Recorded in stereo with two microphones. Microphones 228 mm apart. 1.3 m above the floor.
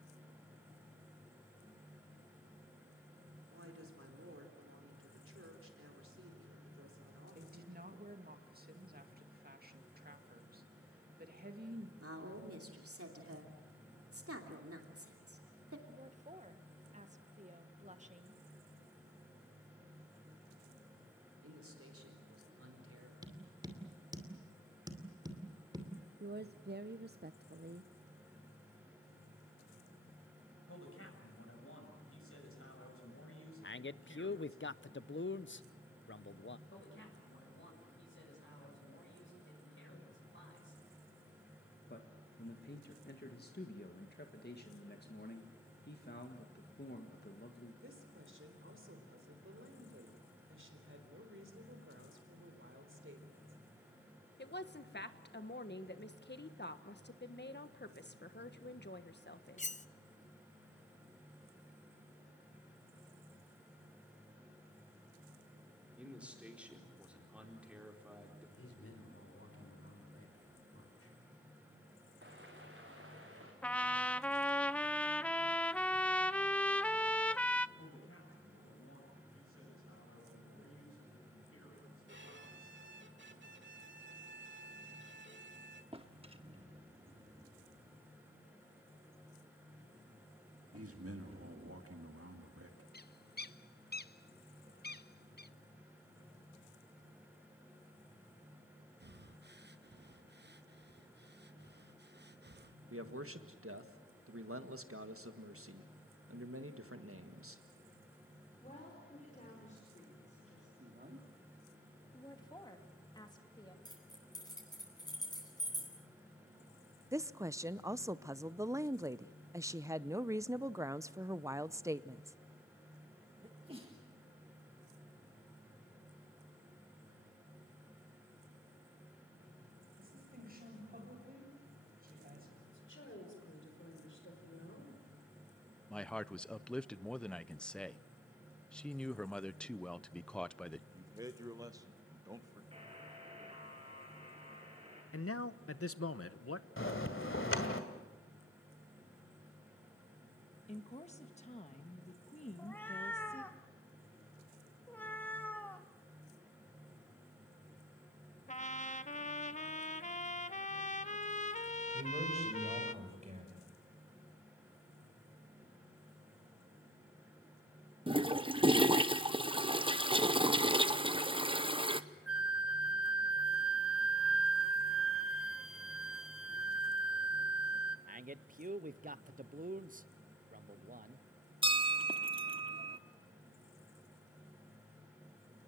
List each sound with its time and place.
3.5 s a woman speaking: 70° right (ahead or behind), 5 m
7.3 s a woman speaking: 45° right (ahead or behind), 2 m
12.0 s a woman speaking: 85° right, 2.5 m
15.9 s a woman speaking: 30° right (ahead or behind), 1.5 m
21.4 s a man speaking: 80° right, 5 m
23.2 s tapping: 15° right (ahead or behind), 2.5 m
26.2 s a woman speaking: 45° right (ahead or behind), 0.6 m
30.7 s a man speaking: 75° left (ahead or behind), 6 m
33.6 s a man speaking: 55° left (ahead or behind), 0.6 m
36.7 s a man speaking: 60° left (ahead or behind), 7 m
41.9 s a man speaking: 45° left (ahead or behind), 1.7 m
47.8 s a woman speaking: 60° right (ahead or behind), 3.5 m
54.4 s a woman speaking: 50° left (ahead or behind), 1.5 m
59.6 s cutlery clinking: 35° left (ahead or behind), 0.5 m
66.0 s a man speaking: 5° right (ahead or behind), 4.5 m
68.6 s a man speaking: 80° left, 4 m
72.2 s footsteps: 55° right (ahead or behind), 6 m; by 73.5 s 70° right (ahead or behind), 7 m
73.6 s a trumpet: 5° left (ahead or behind), 0.6 m
77.8 s a man speaking: 75° left (ahead or behind), 7 m
82.1 s a violin: 55° right (ahead or behind), 1.7 m
85.9 s a drawer: 25° right (ahead or behind), 1.1 m
90.7 s a man speaking: 90° right, 1.9 m
92.9 s a bird: 45° left (ahead or behind), 0.6 m
99.0 s breathing: 50° right (ahead or behind), 0.6 m
102.9 s a man speaking: 75° right (ahead or behind), 1.7 m
108.6 s a woman speaking: 30° left (ahead or behind), 5 m
110.8 s a man speaking: 40° right (ahead or behind), 3 m
112.1 s a woman speaking: 20° left (ahead or behind), 2.5 m
113.8 s keys jangling: 15° left (ahead or behind), 6 m
117.1 s a woman speaking: 15° right (ahead or behind), 0.6 m
123.4 s a sneeze: 25° right (ahead or behind), 1.8 m
130.0 s a woman speaking: 40° right (ahead or behind), 8 m
132.6 s a woman speaking: 60° left (ahead or behind), 5.5 m
135.9 s a man speaking: 5° left (ahead or behind), 0.5 m
140.9 s a man speaking: 15° right (ahead or behind), 1.2 m
142.7 s a buzzer: 25° right (ahead or behind), 4 m
145.1 s a man speaking: 80° left, 0.8 m
146.8 s a bell: 65° left (ahead or behind), 2 m
150.7 s a woman speaking: 30° left (ahead or behind), 1.4 m
152.6 s a cat meowing: 10° left (ahead or behind), 1.2 m
158.5 s a trumpet: 35° left (ahead or behind), 0.8 m
161.9 s a man speaking: 30° right (ahead or behind), 6.5 m
168.1 s a toilet flushing: 25° right (ahead or behind), 0.8 m
172.3 s a flute: 65° left (ahead or behind), 1.3 m
178.1 s a man speaking: 35° right (ahead or behind), 0.6 m
181.6 s a bell: 20° right (ahead or behind), 0.9 m